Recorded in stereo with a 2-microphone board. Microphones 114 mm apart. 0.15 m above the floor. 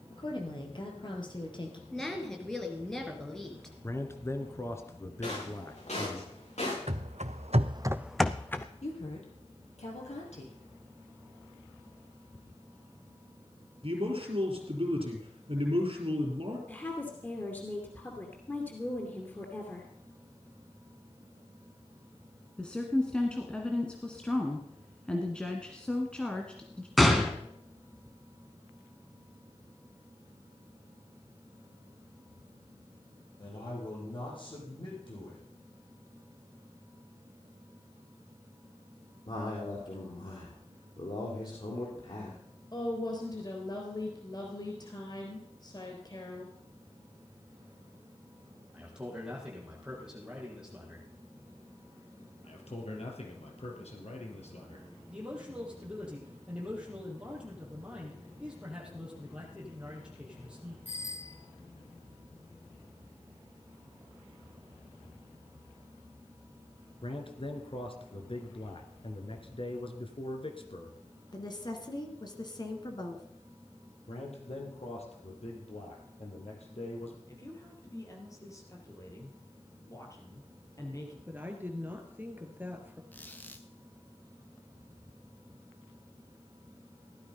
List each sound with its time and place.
0.1 s a woman speaking: 45° left (ahead or behind), 3.5 m
1.9 s a woman speaking: 5° left (ahead or behind), 3 m
3.8 s a man speaking: 25° left (ahead or behind), 1.5 m
5.2 s footsteps: 90° left, 10 m; by 6.8 s 85° left, 11.5 m
6.9 s running footsteps: 75° right (ahead or behind), 1.0 m; by 8.7 s 20° left (ahead or behind), 1.0 m
8.8 s a woman speaking: 70° left (ahead or behind), 4.5 m
13.8 s a man speaking: 55° right (ahead or behind), 4 m
16.7 s a woman speaking: 15° left (ahead or behind), 2.5 m
22.6 s a woman speaking: 10° left (ahead or behind), 1.5 m
27.0 s a gunshot: centre (ahead or behind), 1.7 m
33.4 s a man speaking: 50° left (ahead or behind), 7.5 m
39.3 s a man speaking: 55° left (ahead or behind), 4 m
42.7 s a woman speaking: 35° left (ahead or behind), 3.5 m
48.7 s a man speaking: 5° right (ahead or behind), 5.5 m
52.4 s a man speaking: 70° left (ahead or behind), 3.5 m
55.1 s a man speaking: 10° right (ahead or behind), 4.5 m
60.9 s a bicycle bell: 70° left (ahead or behind), 9.5 m
67.0 s a man speaking: 50° left (ahead or behind), 2 m
71.3 s a woman speaking: 40° left (ahead or behind), 2.0 m
74.1 s a man speaking: 70° left (ahead or behind), 4.5 m
77.3 s a woman speaking: 30° left (ahead or behind), 4 m
81.3 s a woman speaking: 15° right (ahead or behind), 2.5 m
83.1 s a squeak: 15° left (ahead or behind), 1.2 m